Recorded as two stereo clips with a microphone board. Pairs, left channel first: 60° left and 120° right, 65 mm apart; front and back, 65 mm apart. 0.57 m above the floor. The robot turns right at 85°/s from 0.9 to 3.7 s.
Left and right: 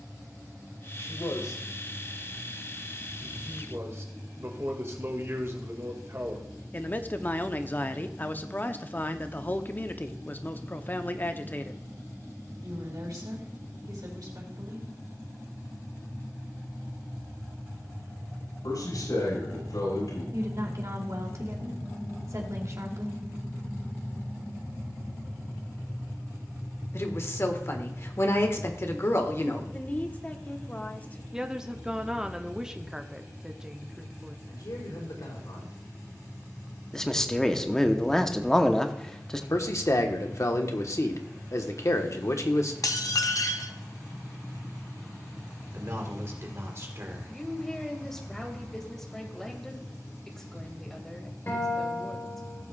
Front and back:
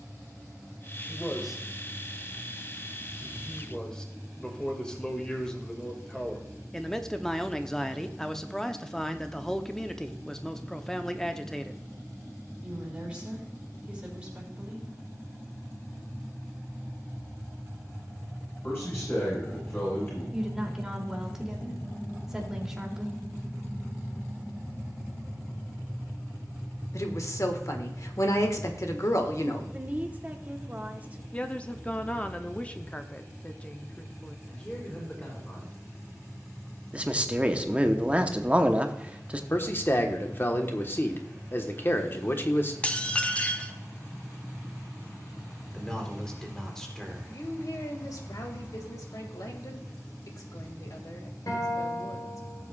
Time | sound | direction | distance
1.0 | a man speaking | 50° left | 2.0 m
6.7 | a man speaking | 70° left | 0.7 m
12.6 | a woman speaking | 110° right | 4.5 m
18.6 | a man speaking | 50° left | 6 m
20.3 | a woman speaking | 100° right | 2.5 m
26.9 | a woman speaking | 20° left | 1.4 m
29.7 | a woman speaking | 120° left | 1.1 m
31.3 | a woman speaking | 50° right | 0.7 m
34.5 | a man speaking | 65° left | 5 m
36.9 | a man speaking | 135° left | 0.8 m
39.5 | a man speaking | 40° left | 1.2 m
42.8 | dishes clattering | 65° left | 0.9 m
45.7 | a man speaking | 80° right | 2.5 m
47.3 | a woman speaking | 25° right | 2 m
51.5 | a guitar | 10° left | 4.5 m